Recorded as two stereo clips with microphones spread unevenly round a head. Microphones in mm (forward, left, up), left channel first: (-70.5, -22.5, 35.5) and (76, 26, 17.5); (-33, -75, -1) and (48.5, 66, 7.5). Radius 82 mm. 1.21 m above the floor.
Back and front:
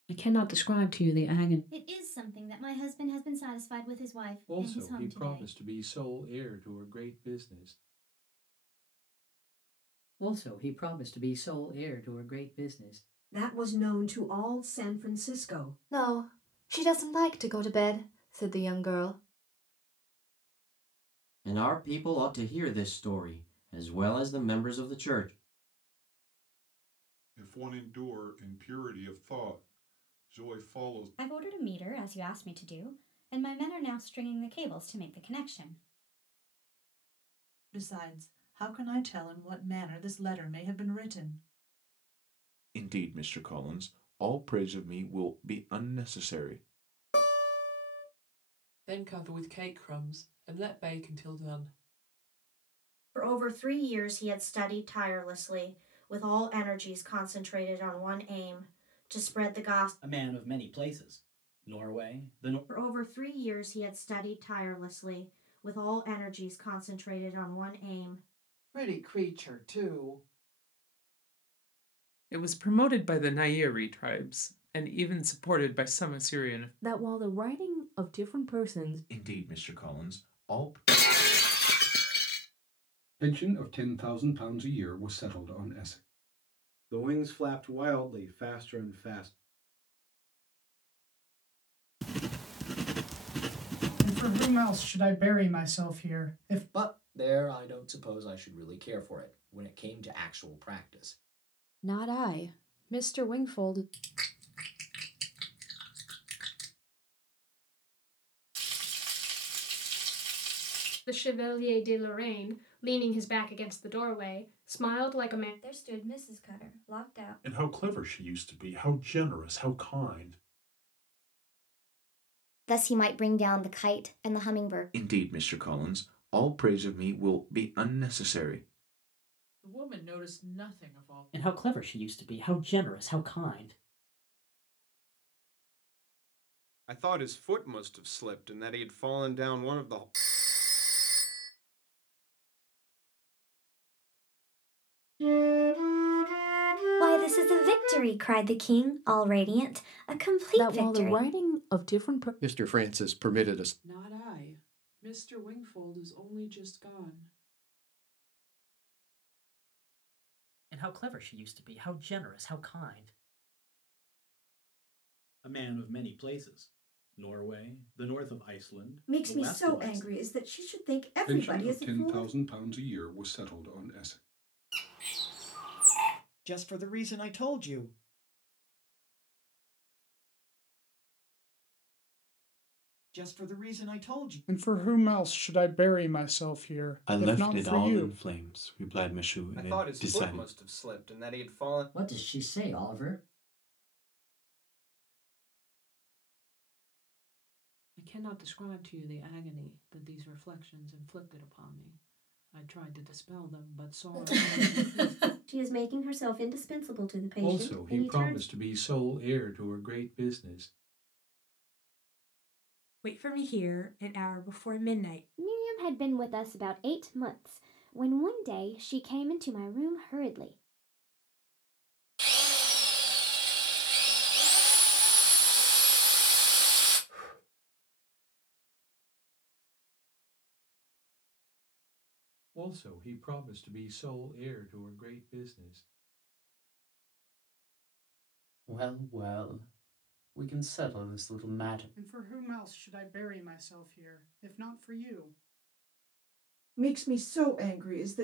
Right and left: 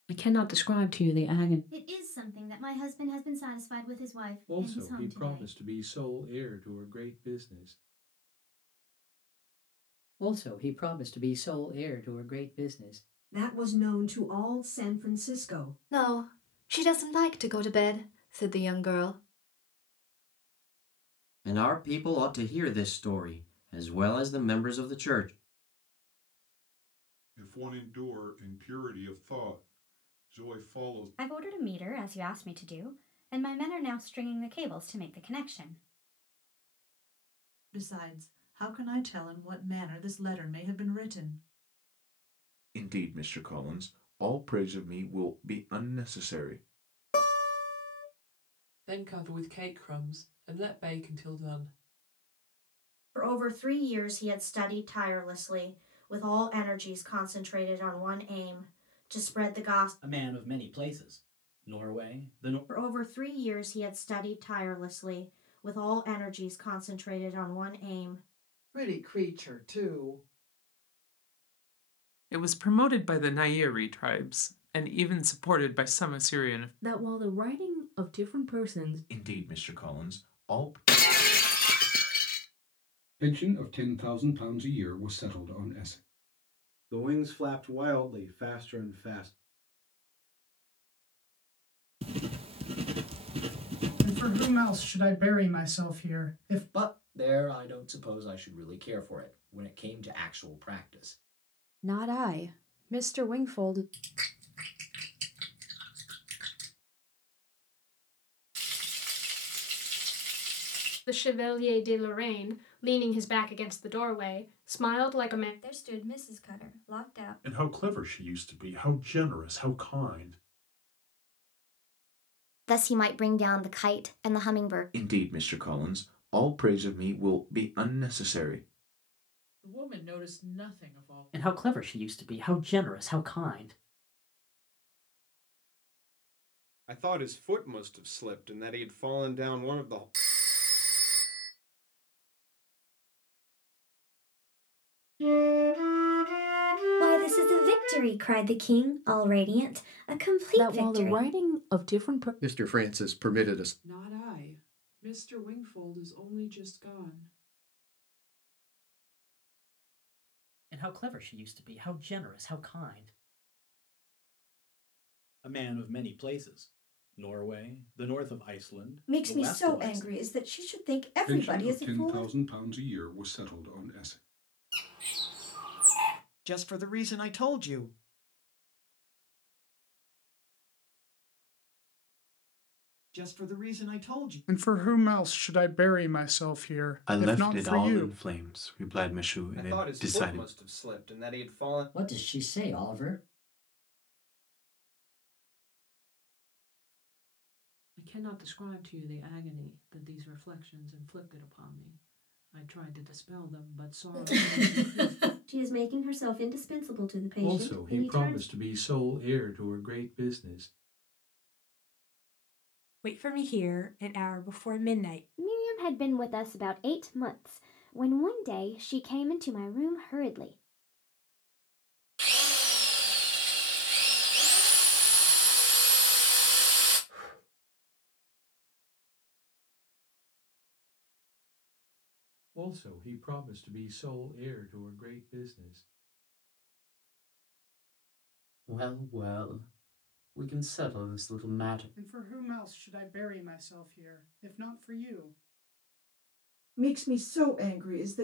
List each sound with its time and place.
0.1 s a woman speaking: 110° right, 1.0 m; by 1.6 s 165° left, 0.8 m
1.7 s a woman speaking: 75° left, 2 m
4.5 s a man speaking: 75° left, 2.5 m
10.2 s a man speaking: 150° right, 1.6 m
13.3 s a woman speaking: 65° left, 2.5 m
15.9 s a woman speaking: 90° right, 1.0 m
21.4 s a man speaking: 105° right, 2 m
27.4 s a man speaking: 55° left, 3 m
31.2 s a woman speaking: 140° left, 1.6 m
37.7 s a woman speaking: 65° left, 2.5 m
42.8 s a man speaking: 55° left, 0.7 m
47.1 s a guitar: 155° right, 1.7 m
48.9 s a woman speaking: 60° left, 3 m
53.1 s a woman speaking: 60° left, 4 m
60.0 s a man speaking: 65° left, 3 m
62.7 s a woman speaking: 150° right, 1.3 m
68.7 s a woman speaking: 75° left, 3.5 m
72.3 s a woman speaking: 125° right, 0.7 m
76.8 s a woman speaking: 90° left, 0.6 m
79.1 s a man speaking: 135° right, 1.9 m
80.9 s breaking glass: 150° right, 0.6 m
83.2 s a man speaking: 80° left, 2.5 m
86.9 s a man speaking: 45° left, 2.5 m
92.0 s writing: 100° left, 0.5 m
94.0 s a man speaking: 60° left, 4.5 m
96.7 s a man speaking: 85° left, 2.5 m
101.8 s a woman speaking: 135° left, 0.6 m
103.9 s chewing: 110° left, 1.7 m
108.5 s frying: 75° left, 4 m
111.1 s a woman speaking: 135° right, 1.4 m
115.6 s a woman speaking: 120° right, 2.0 m
117.4 s a man speaking: 60° left, 2 m
122.7 s a woman speaking: 120° right, 0.6 m
124.9 s a man speaking: 40° left, 0.9 m
129.6 s a woman speaking: 80° left, 4 m
131.3 s a man speaking: 150° left, 1.0 m
136.9 s a man speaking: 20° left, 0.8 m
140.1 s a phone ringing: 90° left, 1.0 m
145.2 s a flute: 80° left, 4 m
147.0 s a woman speaking: 105° left, 1.6 m
150.6 s a woman speaking: 130° left, 0.5 m
152.4 s a man speaking: 45° left, 0.7 m
153.8 s a woman speaking: 75° left, 3 m
160.7 s a man speaking: 25° left, 1.2 m
165.4 s a man speaking: 165° right, 1.1 m
169.1 s a woman speaking: 155° right, 1.9 m
171.3 s a man speaking: 75° left, 1.9 m
174.7 s a bird: 115° left, 1.0 m
176.5 s a man speaking: 115° right, 0.8 m
183.1 s a man speaking: 70° left, 3 m
184.5 s a man speaking: 110° right, 0.5 m
187.1 s a man speaking: 150° left, 0.9 m
189.6 s a man speaking: 90° left, 2.5 m
191.9 s a man speaking: 160° right, 2.5 m
198.0 s a woman speaking: 65° left, 1.9 m
204.1 s a giggle: 80° left, 3.5 m
205.5 s a woman speaking: 60° left, 3.5 m
207.4 s a man speaking: 65° left, 2.5 m
213.0 s a woman speaking: 155° right, 0.8 m
215.4 s a woman speaking: 50° right, 0.5 m
222.2 s a drill: 85° left, 2 m
227.1 s breathing: 55° left, 2.5 m
232.6 s a man speaking: 70° left, 2.5 m
238.7 s a woman speaking: 80° left, 3 m
242.0 s a man speaking: 45° left, 2.5 m
246.8 s a woman speaking: 85° left, 2 m